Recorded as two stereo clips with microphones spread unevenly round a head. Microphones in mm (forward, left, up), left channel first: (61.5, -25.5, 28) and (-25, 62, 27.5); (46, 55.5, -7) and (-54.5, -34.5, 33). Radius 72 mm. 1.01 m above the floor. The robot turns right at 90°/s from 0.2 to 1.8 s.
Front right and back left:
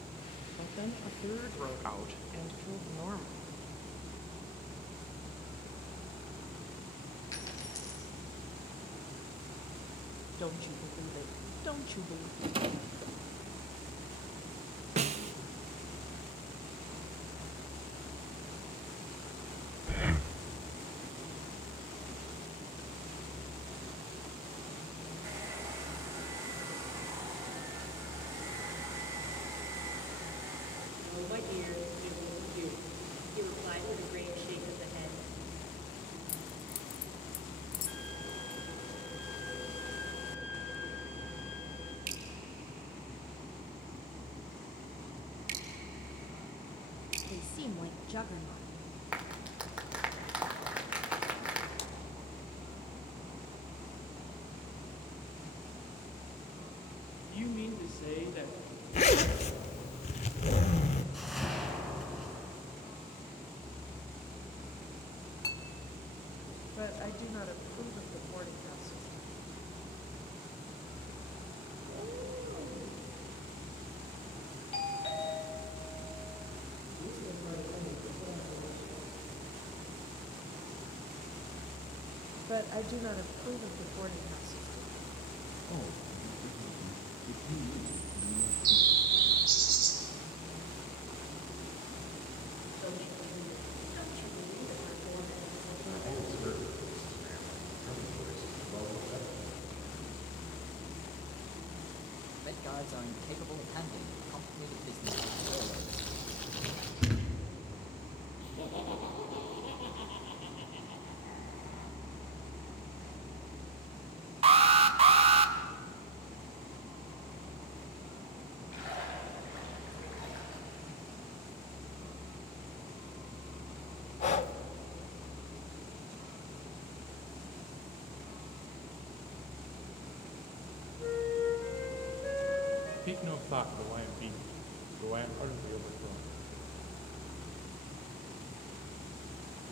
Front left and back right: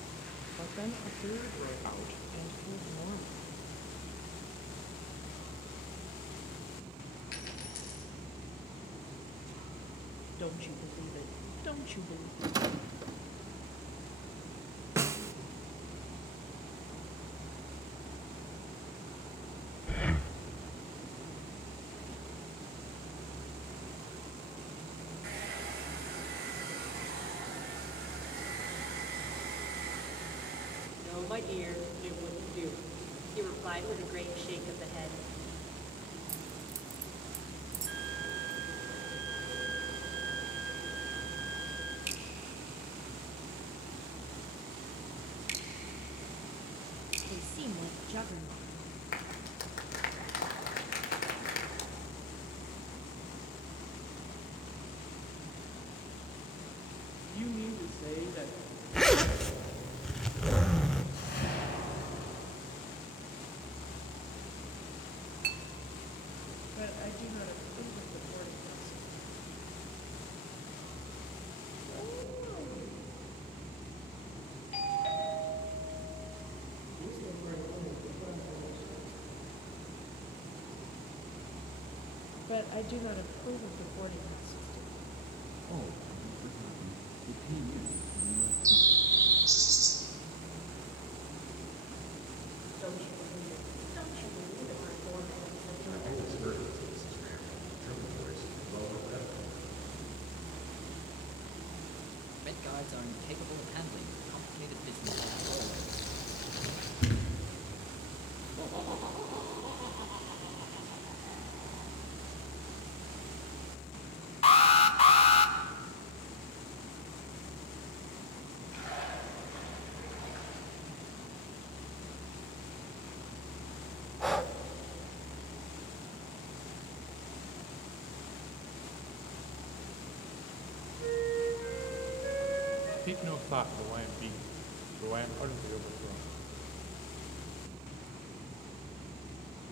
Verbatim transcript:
But then a third wrote out and pulled normal. Don't you believe it? Don't you believe it? My ear, you will do. He replied with a great shake of the head. They seem like Juggernaut. You mean to say that... But I do not approve of the boarding house system. But I do not approve of the boarding house system. Oh, it came in. Don't you believe it? Don't you believe it? Guards are incapable of handling complicated business like railroads. Take no thought though I am beaten, though I am utterly overthrown.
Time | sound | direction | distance
0.6 | a woman speaking | 60° right | 1.1 m
7.3 | a dropped coin | 15° left | 4.5 m
10.4 | a woman speaking | 10° left | 0.8 m
12.4 | a rattle | 175° right | 0.5 m
15.0 | a snare drum | 145° left | 0.5 m
19.9 | breathing | 70° left | 0.5 m
25.2 | a hair dryer | 155° right | 2.5 m
31.0 | a woman speaking | 135° left | 3.5 m
36.3 | keys jangling | 75° right | 0.8 m
37.9 | a violin | 125° right | 4.5 m
42.1 | dripping | 145° left | 3.5 m
47.3 | a woman speaking | 85° right | 1.1 m
49.1 | a clap | 55° left | 3 m
51.8 | a splash | 5° right | 2 m
57.3 | a man speaking | 30° right | 1.3 m
58.9 | a zipper | 60° right | 0.8 m
61.1 | a whoosh | 45° left | 5.5 m
65.4 | a clink | 110° right | 0.8 m
66.8 | a woman speaking | 20° left | 1.8 m
71.9 | a cat meowing | 100° left | 2 m
74.7 | a doorbell | straight ahead | 5.5 m
77.0 | a man speaking | 85° right | 9 m
82.5 | a woman speaking | 80° left | 1.6 m
85.7 | a man speaking | 80° right | 1.5 m
87.9 | a bird | 160° left | 2 m
92.8 | a woman speaking | 45° right | 4.5 m
95.8 | a man speaking | 130° right | 7 m
102.4 | a man speaking | 105° right | 1.2 m
105.0 | crumpling | 30° left | 9.5 m
107.0 | a thud | 50° left | 2.5 m
108.4 | laughter | 65° right | 1.7 m
114.4 | an alarm | 90° left | 1.7 m
118.7 | a splash | 35° right | 9 m
124.2 | breathing | 35° right | 0.8 m
131.0 | a flute | 120° right | 6 m
133.1 | a man speaking | 170° left | 1.4 m